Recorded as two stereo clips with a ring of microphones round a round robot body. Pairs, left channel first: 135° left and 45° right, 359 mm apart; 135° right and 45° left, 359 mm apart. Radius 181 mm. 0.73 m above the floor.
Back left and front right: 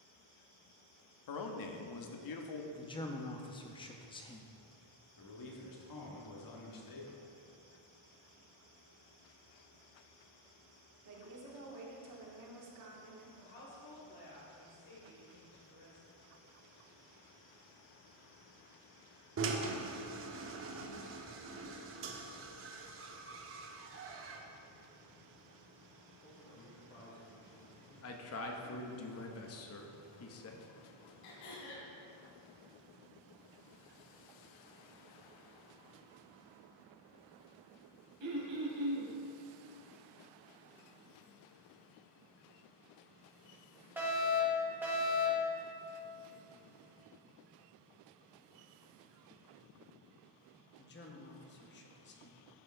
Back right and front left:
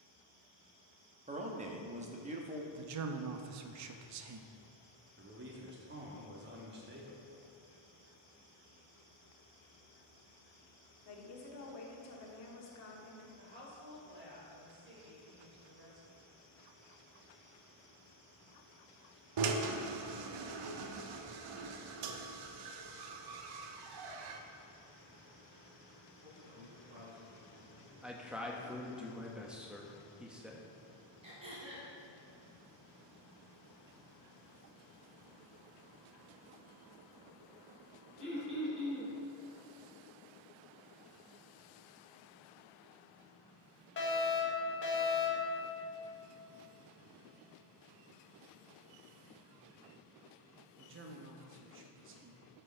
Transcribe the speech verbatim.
Her own name was the beautiful... The German officer shook his hand. The relief in his tone was unmistakable. Lady Isabel waited till the man was gone and then the household laughed and stayed into the restaurant. I tried to do my best, sir, he said. German officer shook his hand.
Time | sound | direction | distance
1.3 | a man speaking | 115° left | 0.9 m
2.7 | a man speaking | 65° left | 0.6 m
5.2 | a man speaking | 105° left | 1.4 m
11.1 | a woman speaking | 85° right | 1.5 m
13.4 | a woman speaking | 105° left | 3 m
19.4 | a drill | 15° left | 0.6 m
26.2 | a man speaking | 85° left | 1.8 m
28.0 | a man speaking | 130° left | 0.8 m
31.2 | throat clearing | 120° left | 2.5 m
38.2 | throat clearing | 30° right | 2.5 m
44.0 | a fire alarm | 125° right | 1.5 m
50.7 | a man speaking | 85° left | 0.8 m